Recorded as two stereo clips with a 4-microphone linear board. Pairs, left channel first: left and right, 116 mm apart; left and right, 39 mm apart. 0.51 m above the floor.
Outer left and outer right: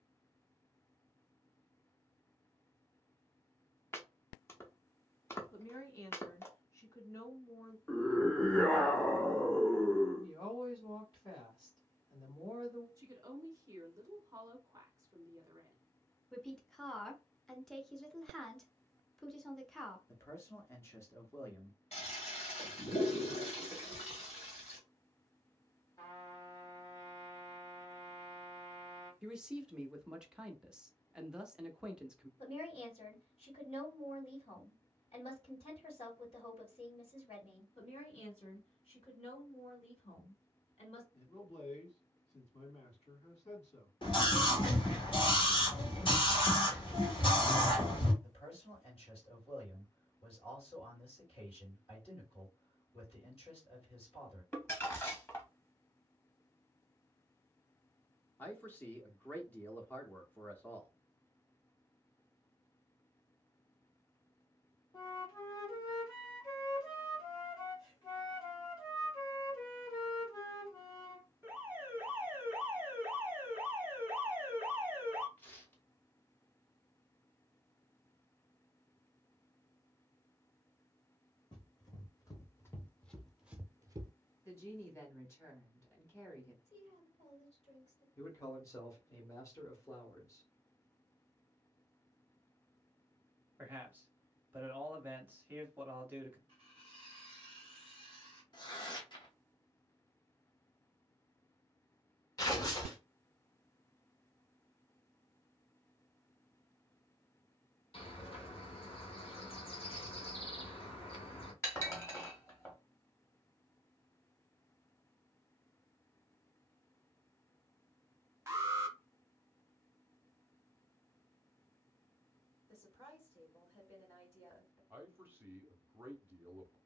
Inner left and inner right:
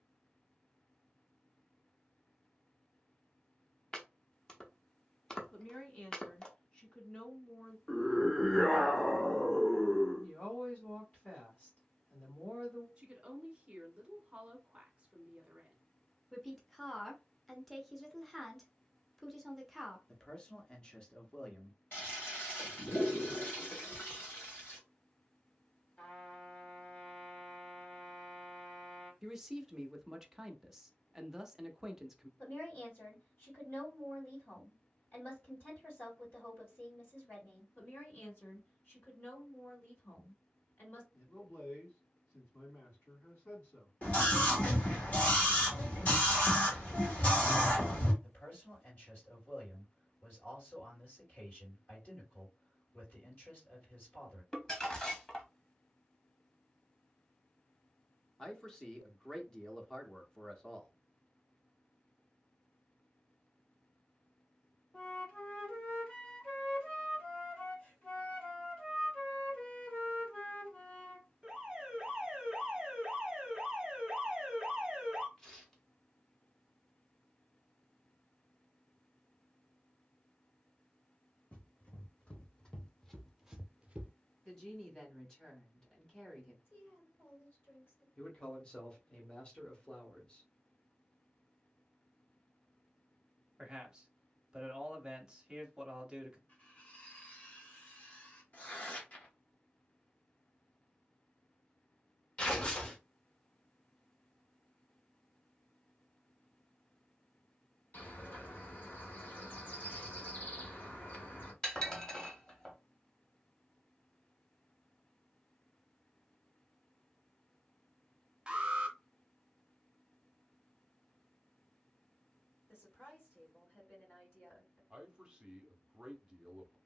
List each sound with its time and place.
3.9 s chopping: 20° left (ahead or behind), 0.6 m
5.5 s a woman speaking: 25° left (ahead or behind), 0.8 m
7.9 s a scream: 10° left (ahead or behind), 0.7 m
10.2 s a woman speaking: 45° left (ahead or behind), 1.6 m
13.0 s a woman speaking: 30° right (ahead or behind), 1.0 m
16.3 s a woman speaking: 5° left (ahead or behind), 0.7 m
20.1 s a man speaking: 25° left (ahead or behind), 0.7 m
21.9 s a toilet flushing: 70° left (ahead or behind), 1.9 m
26.0 s a trumpet: 30° left (ahead or behind), 1.8 m
29.2 s a man speaking: 5° right (ahead or behind), 0.6 m
32.4 s a woman speaking: 55° left (ahead or behind), 2.5 m
37.8 s a woman speaking: 60° left (ahead or behind), 2.5 m
41.1 s a man speaking: 65° left (ahead or behind), 2.5 m
44.0 s a scream: 45° left (ahead or behind), 1.5 m
48.2 s a man speaking: 55° left (ahead or behind), 2.5 m
54.5 s crumpling: 20° left (ahead or behind), 0.9 m
58.4 s a man speaking: 15° left (ahead or behind), 0.7 m
64.9 s a flute: 35° left (ahead or behind), 1.4 m
71.4 s an alarm: 15° right (ahead or behind), 0.9 m
75.4 s tearing paper: 15° left (ahead or behind), 0.9 m
81.5 s running footsteps: 40° left (ahead or behind), 1.3 m; by 84.1 s 40° right (ahead or behind), 0.6 m
84.5 s a woman speaking: 20° left (ahead or behind), 1.7 m
86.7 s a woman speaking: 65° left (ahead or behind), 2.5 m
88.2 s a man speaking: 25° left (ahead or behind), 1.1 m
93.6 s a man speaking: 15° right (ahead or behind), 0.9 m
96.5 s cutlery clinking: 45° left (ahead or behind), 1.3 m
98.5 s tearing paper: 40° left (ahead or behind), 0.9 m
102.4 s tearing paper: 30° left (ahead or behind), 0.9 m
107.9 s a bird: 55° left (ahead or behind), 0.9 m
111.6 s dishes clattering: 20° left (ahead or behind), 1.0 m
118.5 s an alarm: 25° right (ahead or behind), 0.7 m
122.7 s a woman speaking: 55° left (ahead or behind), 2.5 m
124.9 s a man speaking: 20° right (ahead or behind), 0.8 m